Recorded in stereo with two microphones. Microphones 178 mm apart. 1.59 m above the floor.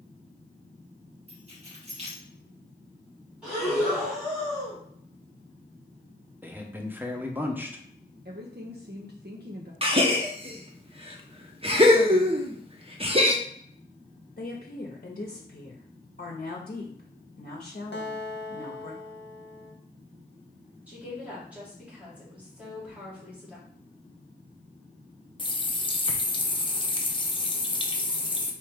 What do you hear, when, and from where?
1.3 s keys jangling: 35° right (ahead or behind), 1.5 m
3.4 s breathing: 5° right (ahead or behind), 2.5 m
6.4 s a man speaking: 10° right (ahead or behind), 0.8 m
8.2 s a woman speaking: 65° right (ahead or behind), 0.6 m
9.8 s a gasp: 30° right (ahead or behind), 0.7 m
14.4 s a woman speaking: 50° left (ahead or behind), 0.7 m
17.9 s a guitar: 80° left, 0.8 m
20.9 s a woman speaking: 10° right (ahead or behind), 2.5 m
25.4 s a running tap: 30° left (ahead or behind), 0.6 m